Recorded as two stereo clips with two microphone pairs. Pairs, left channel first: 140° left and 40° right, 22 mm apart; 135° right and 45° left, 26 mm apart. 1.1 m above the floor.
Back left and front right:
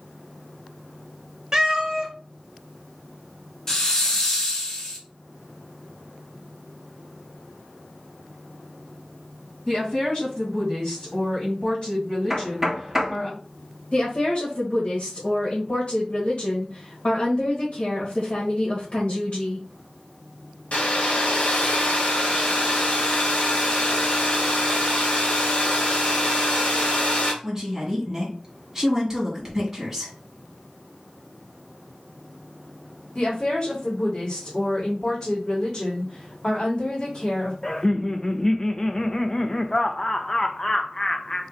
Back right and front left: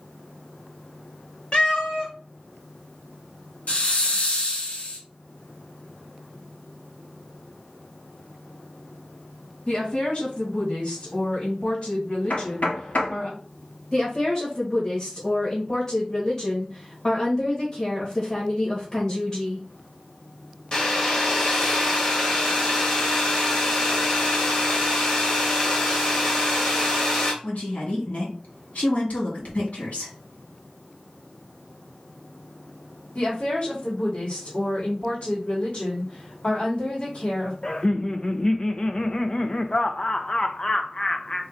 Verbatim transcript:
The affairs of the Buddhist or imported religion are the affairs of the Buddhist or imported religion are under the care of the family of Kanjuji. When she had eaten it, she went to look at the pictures. The affairs of the Buddhist or imported religion are under the care of...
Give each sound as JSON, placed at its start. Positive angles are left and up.
{"t": 1.5, "sound": "a cat meowing", "azimuth_deg": -105, "distance_m": 1.4}
{"t": 3.7, "sound": "a hiss", "azimuth_deg": -155, "distance_m": 1.0}
{"t": 9.7, "sound": "a woman speaking", "azimuth_deg": -175, "distance_m": 2.0}
{"t": 12.3, "sound": "knocking", "azimuth_deg": -120, "distance_m": 1.0}
{"t": 13.9, "sound": "a woman speaking", "azimuth_deg": 175, "distance_m": 1.6}
{"t": 20.7, "sound": "a hair dryer", "azimuth_deg": 165, "distance_m": 1.4}
{"t": 27.4, "sound": "a woman speaking", "azimuth_deg": -120, "distance_m": 2.0}
{"t": 33.1, "sound": "a woman speaking", "azimuth_deg": -160, "distance_m": 1.9}
{"t": 37.6, "sound": "laughter", "azimuth_deg": -175, "distance_m": 0.6}